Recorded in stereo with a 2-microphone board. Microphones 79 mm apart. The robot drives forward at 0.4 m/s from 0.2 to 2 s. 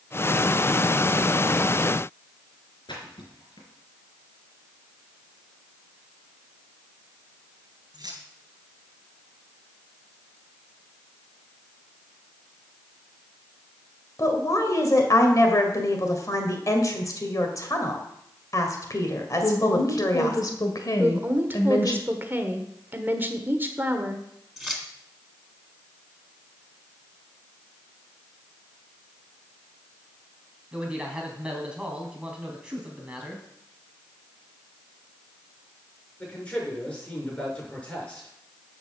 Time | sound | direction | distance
2.9 | a splash | 75° left (ahead or behind) | 3.5 m
7.9 | keys jangling | 60° right (ahead or behind) | 3.5 m
14.2 | a woman speaking | 45° left (ahead or behind) | 2.0 m
19.4 | a woman speaking | 50° left (ahead or behind) | 1.5 m
21.0 | a woman speaking | 25° right (ahead or behind) | 1.4 m
24.6 | keys jangling | centre (ahead or behind) | 2.5 m
30.7 | a man speaking | 15° right (ahead or behind) | 3.5 m
36.2 | a man speaking | 15° left (ahead or behind) | 6 m